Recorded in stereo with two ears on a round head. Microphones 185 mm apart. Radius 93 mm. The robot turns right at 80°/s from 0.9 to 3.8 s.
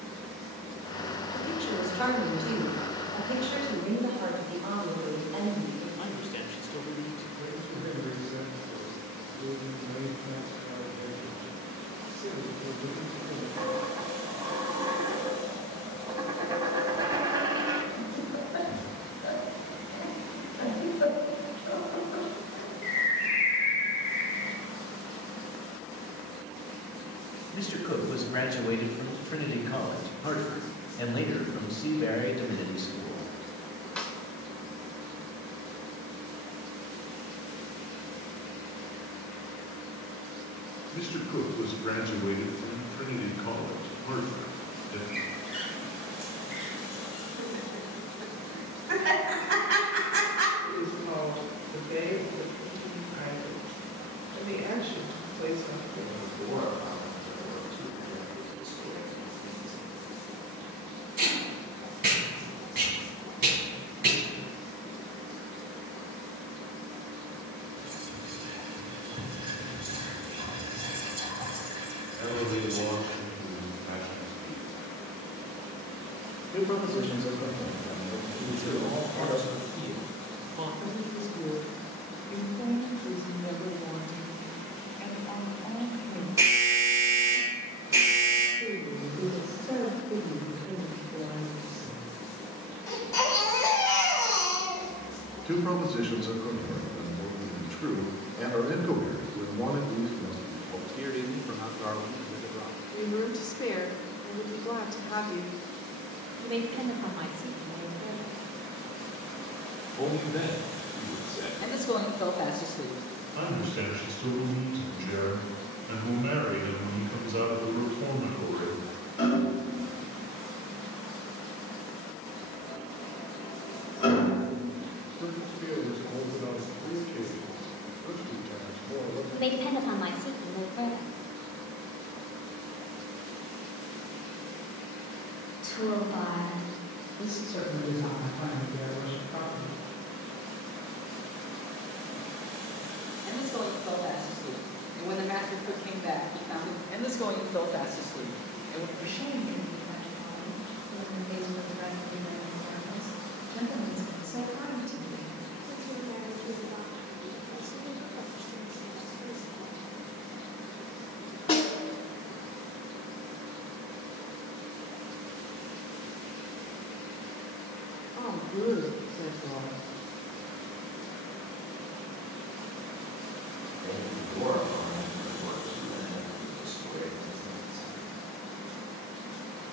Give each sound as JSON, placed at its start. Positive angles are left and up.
{"t": 1.3, "sound": "a woman speaking", "azimuth_deg": 120, "distance_m": 3.0}
{"t": 6.0, "sound": "a man speaking", "side_deg": 30, "distance_m": 0.8}
{"t": 7.4, "sound": "a man speaking", "side_deg": -50, "distance_m": 1.6}
{"t": 13.6, "sound": "a dropped coin", "side_deg": -20, "distance_m": 0.6}
{"t": 17.9, "sound": "laughter", "side_deg": 60, "distance_m": 3.0}
{"t": 22.8, "sound": "a bird", "side_deg": 55, "distance_m": 3.5}
{"t": 27.5, "sound": "a man speaking", "side_deg": 20, "distance_m": 1.8}
{"t": 34.0, "sound": "a snare drum", "side_deg": 5, "distance_m": 1.0}
{"t": 40.9, "sound": "a man speaking", "side_deg": 25, "distance_m": 1.6}
{"t": 45.1, "sound": "a squeak", "side_deg": -5, "distance_m": 1.5}
{"t": 47.4, "sound": "laughter", "side_deg": -70, "distance_m": 3.0}
{"t": 50.6, "sound": "a woman speaking", "side_deg": -55, "distance_m": 2.5}
{"t": 56.0, "sound": "a man speaking", "side_deg": -25, "distance_m": 1.5}
{"t": 61.2, "sound": "tape being pulled", "side_deg": -50, "distance_m": 2.5}
{"t": 67.8, "sound": "whispering", "side_deg": -25, "distance_m": 1.2}
{"t": 72.2, "sound": "a man speaking", "side_deg": -65, "distance_m": 2.5}
{"t": 76.5, "sound": "a man speaking", "side_deg": 10, "distance_m": 1.3}
{"t": 78.4, "sound": "a man speaking", "side_deg": -30, "distance_m": 1.2}
{"t": 80.8, "sound": "a woman speaking", "side_deg": 10, "distance_m": 1.2}
{"t": 86.4, "sound": "an alarm", "side_deg": -15, "distance_m": 1.6}
{"t": 88.6, "sound": "a woman speaking", "side_deg": -15, "distance_m": 2.0}
{"t": 92.9, "sound": "a baby crying", "side_deg": 20, "distance_m": 2.5}
{"t": 95.5, "sound": "a man speaking", "side_deg": -5, "distance_m": 1.2}
{"t": 100.9, "sound": "a man speaking", "side_deg": -5, "distance_m": 0.9}
{"t": 102.9, "sound": "a woman speaking", "side_deg": 20, "distance_m": 0.8}
{"t": 106.4, "sound": "a woman speaking", "side_deg": -25, "distance_m": 0.8}
{"t": 110.0, "sound": "a man speaking", "side_deg": 10, "distance_m": 1.5}
{"t": 111.6, "sound": "a man speaking", "side_deg": 20, "distance_m": 0.8}
{"t": 113.3, "sound": "a man speaking", "side_deg": -55, "distance_m": 2.5}
{"t": 119.2, "sound": "hammering", "side_deg": 30, "distance_m": 2.0}
{"t": 125.2, "sound": "a man speaking", "side_deg": 0, "distance_m": 2.5}
{"t": 129.3, "sound": "a woman speaking", "side_deg": 25, "distance_m": 1.0}
{"t": 135.6, "sound": "a woman speaking", "side_deg": 25, "distance_m": 3.0}
{"t": 137.2, "sound": "a man speaking", "side_deg": 30, "distance_m": 2.0}
{"t": 143.2, "sound": "a man speaking", "side_deg": -5, "distance_m": 1.5}
{"t": 146.9, "sound": "a man speaking", "side_deg": 10, "distance_m": 1.0}
{"t": 148.9, "sound": "a woman speaking", "side_deg": -10, "distance_m": 3.5}
{"t": 155.6, "sound": "a woman speaking", "side_deg": -30, "distance_m": 1.0}
{"t": 161.5, "sound": "a snare drum", "side_deg": 25, "distance_m": 1.7}
{"t": 168.2, "sound": "a woman speaking", "side_deg": 20, "distance_m": 0.8}
{"t": 173.8, "sound": "a man speaking", "side_deg": -30, "distance_m": 2.5}